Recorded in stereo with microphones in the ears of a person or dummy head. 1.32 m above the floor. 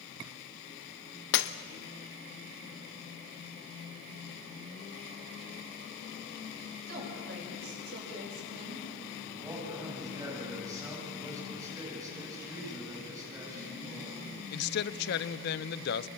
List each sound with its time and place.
1.3 s breaking glass: 60° left (ahead or behind), 0.7 m
6.9 s a woman speaking: 65° right (ahead or behind), 6.5 m
9.3 s a man speaking: 10° right (ahead or behind), 9.5 m
14.5 s a man speaking: 55° left (ahead or behind), 0.7 m